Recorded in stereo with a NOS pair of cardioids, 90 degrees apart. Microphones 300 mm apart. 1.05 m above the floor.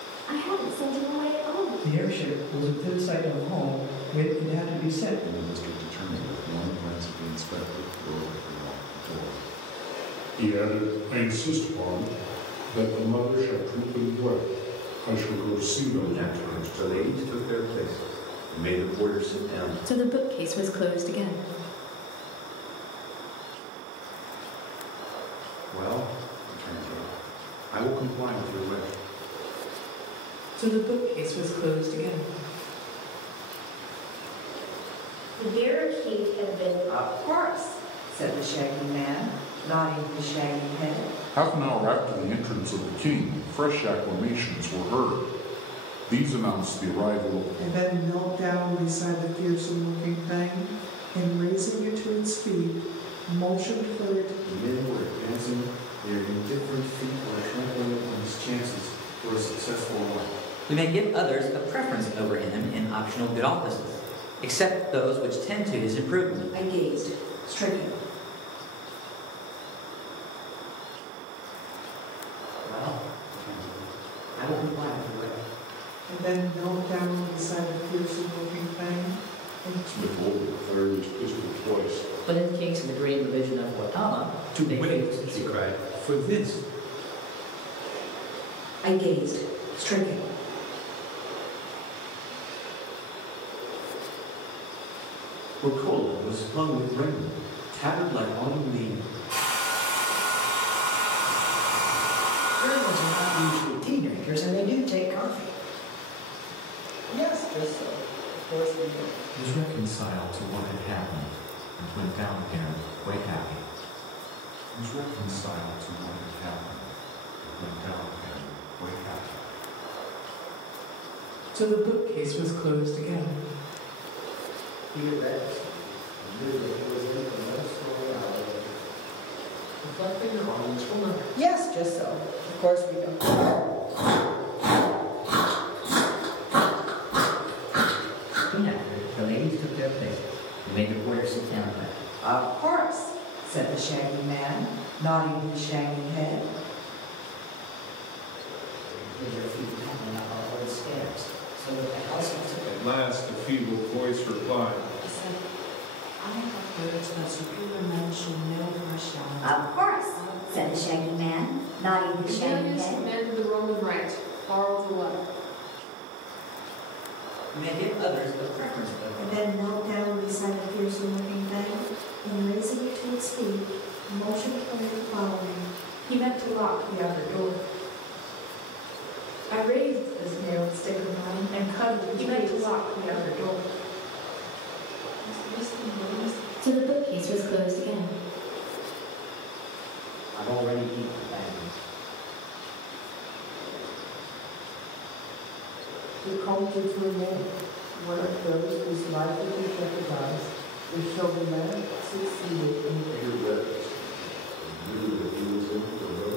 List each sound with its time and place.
0.3 s a woman speaking: 55° right, 1.3 m
1.8 s a man speaking: 25° left, 0.8 m
5.2 s a man speaking: 35° right, 0.5 m
10.4 s a man speaking: 50° right, 1.5 m
16.0 s a man speaking: 60° right, 1.2 m
19.9 s a woman speaking: 45° left, 0.5 m
25.7 s a man speaking: 45° right, 0.6 m
30.6 s a woman speaking: 35° right, 1.1 m
35.4 s a woman speaking: 40° right, 1.7 m
36.9 s a woman speaking: 50° right, 1.3 m
41.4 s a man speaking: 10° right, 0.5 m
47.6 s a woman speaking: 40° right, 0.7 m
54.4 s a man speaking: 25° right, 0.8 m
60.7 s a man speaking: straight ahead, 0.7 m
66.5 s a woman speaking: 50° right, 1.1 m
72.7 s a man speaking: 35° right, 1.8 m
76.1 s a woman speaking: 65° right, 1.9 m
79.9 s a man speaking: 55° right, 1.1 m
82.3 s a man speaking: 60° right, 0.8 m
84.5 s a man speaking: 50° right, 0.7 m
88.8 s a woman speaking: 40° right, 1.3 m
95.6 s a man speaking: 60° right, 1.5 m
99.3 s a hair dryer: 45° right, 1.3 m
102.6 s a man speaking: 60° left, 0.8 m
107.1 s a woman speaking: 20° left, 0.8 m
109.3 s a man speaking: 65° left, 1.0 m
114.7 s a man speaking: 60° right, 0.9 m
121.5 s a woman speaking: 40° right, 1.8 m
124.9 s a man speaking: 70° left, 0.9 m
129.8 s a man speaking: 65° left, 0.8 m
131.4 s a woman speaking: straight ahead, 0.9 m
133.2 s chewing: 65° right, 1.6 m
138.5 s a man speaking: 60° left, 1.0 m
142.2 s a woman speaking: 45° right, 1.4 m
148.9 s a man speaking: 45° right, 1.9 m
152.7 s a man speaking: 40° left, 0.8 m
155.0 s a woman speaking: 65° left, 0.8 m
159.4 s a woman speaking: 65° right, 1.5 m
162.2 s a woman speaking: 65° right, 1.0 m
167.5 s a man speaking: 50° right, 1.6 m
169.2 s a woman speaking: 35° right, 1.1 m
176.1 s a woman speaking: 40° right, 1.8 m
182.2 s a woman speaking: 35° right, 1.1 m
185.2 s a woman speaking: 40° right, 1.5 m
186.6 s a woman speaking: 60° right, 0.7 m
190.3 s a man speaking: 55° right, 1.5 m
196.2 s a woman speaking: 70° right, 1.6 m
203.1 s a man speaking: 40° right, 1.9 m